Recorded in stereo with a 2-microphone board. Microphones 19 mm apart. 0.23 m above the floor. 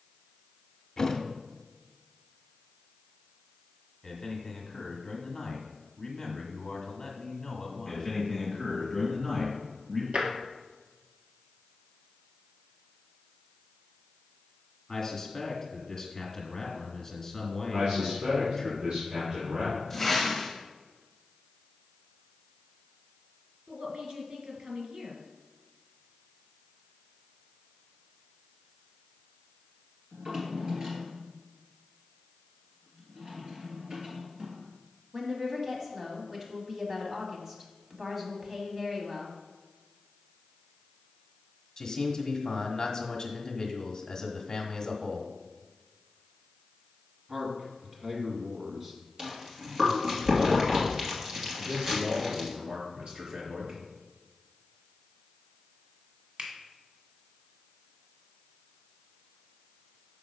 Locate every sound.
1.0 s a thud: 25° left (ahead or behind), 1.0 m
4.0 s a man speaking: 25° left (ahead or behind), 1.4 m
7.8 s a man speaking: centre (ahead or behind), 3 m
10.1 s tapping: 70° right (ahead or behind), 1.2 m
14.9 s a man speaking: 15° left (ahead or behind), 2 m
17.7 s a man speaking: 60° right (ahead or behind), 3 m
19.9 s a whoosh: 5° left (ahead or behind), 2.5 m
23.7 s a woman speaking: 45° right (ahead or behind), 2 m
30.1 s a drawer: 45° right (ahead or behind), 2.5 m
35.1 s a woman speaking: 20° right (ahead or behind), 1.7 m
41.8 s a man speaking: 30° left (ahead or behind), 1.3 m
47.3 s a man speaking: 30° right (ahead or behind), 2 m
49.2 s chewing: 30° right (ahead or behind), 2.5 m
51.5 s a man speaking: 50° right (ahead or behind), 3 m
56.4 s a finger snap: 50° right (ahead or behind), 1.7 m